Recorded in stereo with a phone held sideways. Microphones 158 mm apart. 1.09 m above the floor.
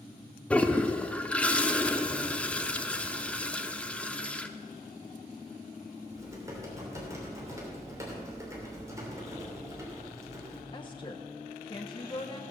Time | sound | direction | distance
0.5 | a toilet flushing | 10° left (ahead or behind) | 0.6 m
6.1 | typing on a keyboard | 20° right (ahead or behind) | 3 m
10.7 | a woman speaking | 30° left (ahead or behind) | 0.8 m